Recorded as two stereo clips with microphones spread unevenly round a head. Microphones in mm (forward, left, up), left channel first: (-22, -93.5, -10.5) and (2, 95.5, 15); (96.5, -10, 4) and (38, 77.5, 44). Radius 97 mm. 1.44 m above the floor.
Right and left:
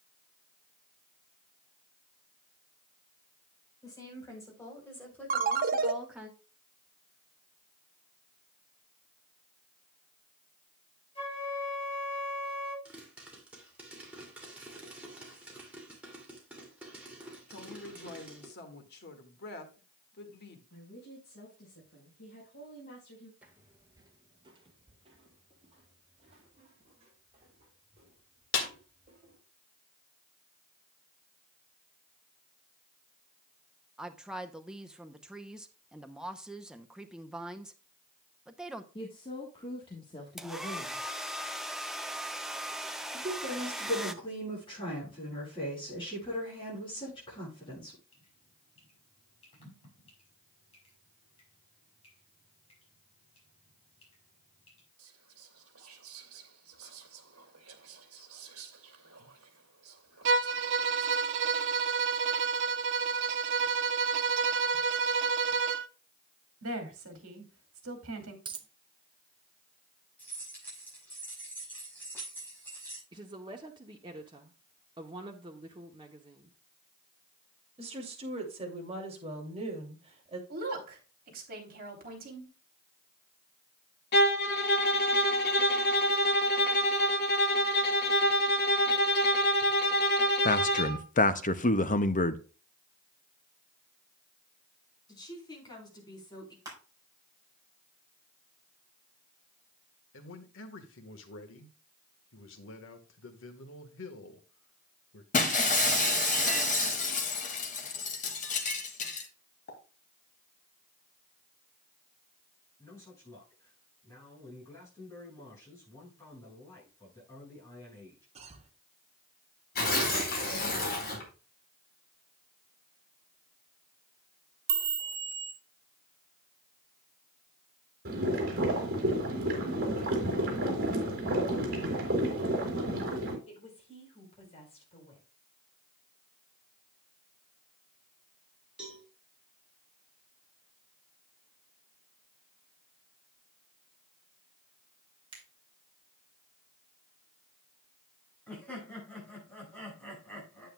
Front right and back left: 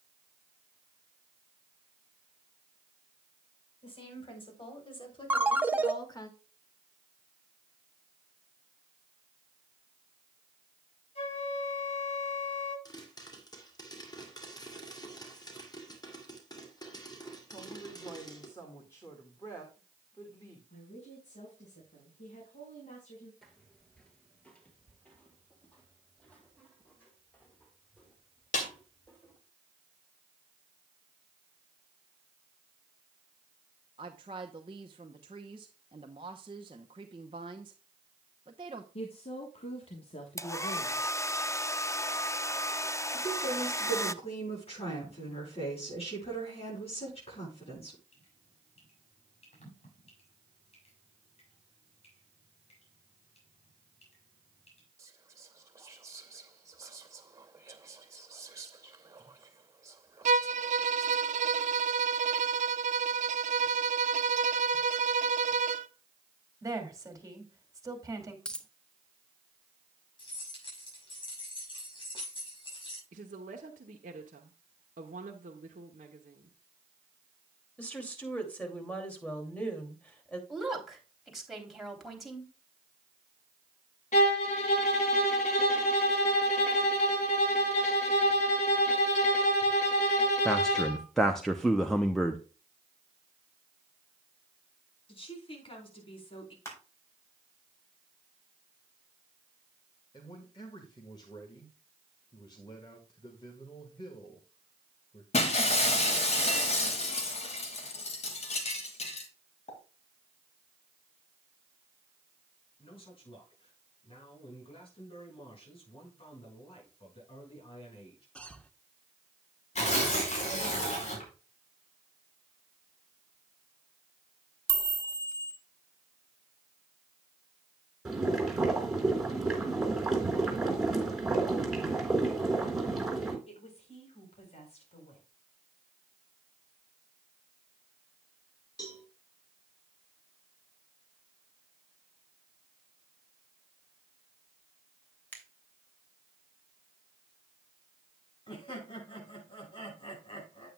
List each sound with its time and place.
3.8 s a woman speaking: 25° right, 5 m; by 6.3 s straight ahead, 2.5 m
5.3 s a ringtone: 75° left, 0.6 m
11.2 s a flute: 35° right, 7.5 m
12.8 s a pop: straight ahead, 2.5 m
17.5 s a woman speaking: 135° right, 1.8 m
20.7 s a woman speaking: 60° right, 5 m
23.4 s footsteps: 125° left, 1.4 m; by 29.4 s 25° left, 7 m
28.5 s a snare drum: 80° right, 1.6 m
34.0 s a woman speaking: 165° left, 0.7 m
39.0 s a woman speaking: 30° right, 1.4 m
40.4 s a hair dryer: 10° right, 0.5 m
43.1 s a woman speaking: 30° right, 7.5 m
48.1 s dripping: 35° right, 5.5 m
55.0 s whispering: 65° left, 2.5 m
60.2 s a violin: 115° left, 0.6 m
66.6 s a woman speaking: 65° left, 2.5 m
68.5 s a dropped coin: 50° left, 0.8 m
70.2 s keys jangling: 15° right, 6.5 m
73.1 s a woman speaking: 150° left, 0.9 m
77.8 s a woman speaking: 20° left, 3 m
80.5 s a woman speaking: 35° left, 3.5 m
84.1 s a violin: 85° right, 1.2 m
90.5 s a man speaking: 150° right, 0.5 m
95.1 s a woman speaking: 25° right, 4.5 m
96.7 s crushing: 10° left, 5 m
100.1 s a man speaking: 120° right, 1.6 m
105.3 s breaking glass: 65° right, 1.4 m
109.7 s a pop: 55° right, 2.5 m
112.8 s a man speaking: 20° right, 7 m
118.3 s a cough: 25° left, 1.4 m
119.8 s tearing paper: 55° right, 5 m
124.7 s a chime: 80° left, 1.8 m
128.1 s boiling: 40° left, 4 m
133.5 s a woman speaking: 35° right, 4.5 m
138.8 s a cowbell: 5° right, 3.5 m
145.3 s a finger snap: 15° left, 3 m
148.5 s laughter: 15° right, 6 m